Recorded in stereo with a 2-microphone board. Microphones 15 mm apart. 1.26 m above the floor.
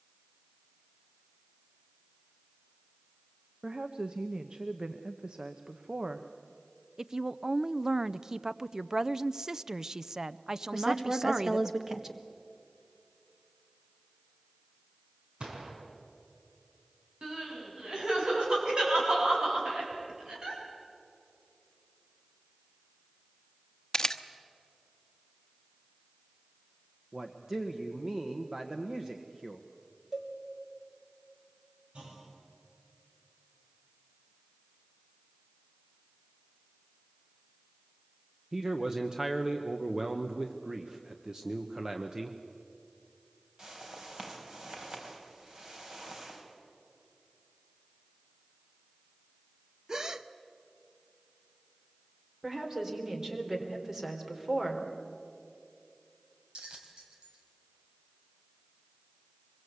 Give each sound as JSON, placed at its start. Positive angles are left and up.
{"t": 3.6, "sound": "a woman speaking", "side_deg": -55, "distance_m": 0.9}
{"t": 7.0, "sound": "a woman speaking", "side_deg": -35, "distance_m": 0.6}
{"t": 10.7, "sound": "a woman speaking", "side_deg": -30, "distance_m": 1.8}
{"t": 15.4, "sound": "a gunshot", "side_deg": -80, "distance_m": 5.0}
{"t": 17.2, "sound": "crying", "side_deg": -65, "distance_m": 5.5}
{"t": 23.9, "sound": "a camera shutter", "side_deg": 30, "distance_m": 0.9}
{"t": 27.1, "sound": "a man speaking", "side_deg": -30, "distance_m": 1.3}
{"t": 30.1, "sound": "a cowbell", "side_deg": -35, "distance_m": 3.0}
{"t": 31.9, "sound": "a clunk", "side_deg": -85, "distance_m": 7.0}
{"t": 38.5, "sound": "a man speaking", "side_deg": -35, "distance_m": 1.1}
{"t": 43.6, "sound": "a whoosh", "side_deg": -40, "distance_m": 4.0}
{"t": 49.9, "sound": "a gasp", "side_deg": -35, "distance_m": 0.8}
{"t": 52.4, "sound": "a woman speaking", "side_deg": -30, "distance_m": 3.5}
{"t": 56.5, "sound": "a bell", "side_deg": -75, "distance_m": 3.0}